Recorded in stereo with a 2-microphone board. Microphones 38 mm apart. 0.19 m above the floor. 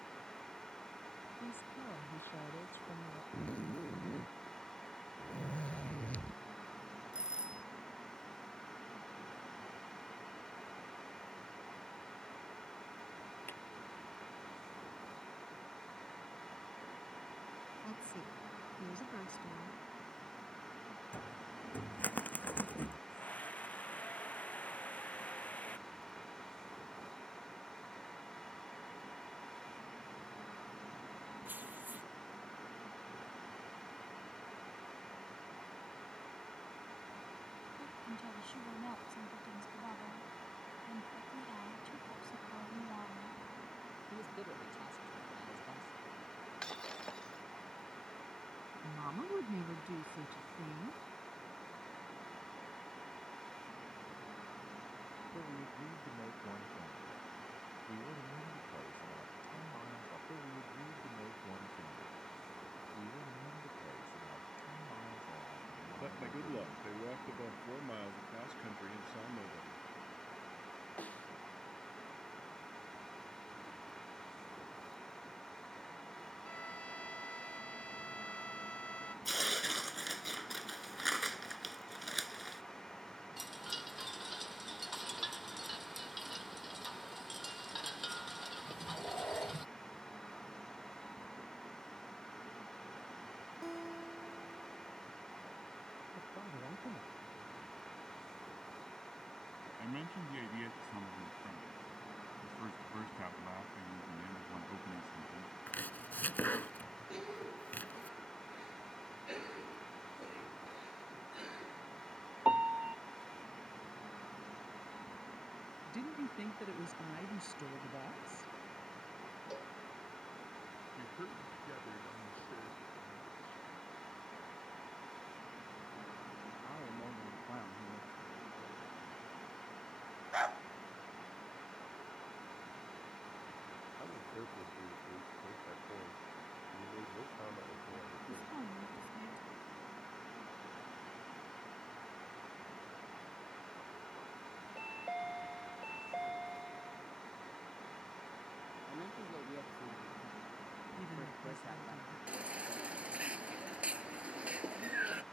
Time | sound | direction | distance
1.4 | a woman speaking | 75° left (ahead or behind) | ?
3.3 | a zipper | 40° left (ahead or behind) | ?
7.1 | a doorbell | 25° right (ahead or behind) | ?
13.5 | a clap | 75° left (ahead or behind) | ?
17.8 | a woman speaking | 30° left (ahead or behind) | ?
21.1 | a cupboard door | 55° left (ahead or behind) | ?
23.1 | a scream | 50° left (ahead or behind) | ?
31.4 | tearing paper | 55° right (ahead or behind) | ?
37.8 | a woman speaking | 20° left (ahead or behind) | ?
44.1 | a man speaking | 5° left (ahead or behind) | ?
46.6 | breaking glass | 20° left (ahead or behind) | ?
48.8 | a woman speaking | 45° right (ahead or behind) | ?
55.3 | a man speaking | 45° left (ahead or behind) | ?
60.3 | a man speaking | 80° left | ?
66.0 | a man speaking | 25° right (ahead or behind) | ?
71.0 | a snare drum | 40° left (ahead or behind) | ?
76.4 | a violin | 35° left (ahead or behind) | ?
79.2 | tearing paper | 5° right (ahead or behind) | ?
83.4 | a chime | centre (ahead or behind) | ?
88.7 | a cat meowing | 70° left (ahead or behind) | ?
93.6 | a guitar | 5° right (ahead or behind) | ?
96.1 | a man speaking | 35° left (ahead or behind) | ?
99.8 | a man speaking | 25° right (ahead or behind) | ?
105.7 | chopping | 60° left (ahead or behind) | ?
107.1 | a cough | 20° right (ahead or behind) | ?
112.5 | a piano | 45° right (ahead or behind) | ?
115.8 | a woman speaking | 15° left (ahead or behind) | ?
119.5 | a cowbell | 15° right (ahead or behind) | ?
121.0 | a man speaking | 40° left (ahead or behind) | ?
126.6 | a man speaking | 50° left (ahead or behind) | ?
130.3 | a dog barking | 25° right (ahead or behind) | ?
134.0 | a man speaking | 50° left (ahead or behind) | ?
138.3 | a woman speaking | 45° right (ahead or behind) | ?
144.8 | a chime | 20° right (ahead or behind) | ?
148.9 | a man speaking | 15° left (ahead or behind) | ?
151.0 | a woman speaking | 20° left (ahead or behind) | ?
152.3 | a baby crying | 35° right (ahead or behind) | ?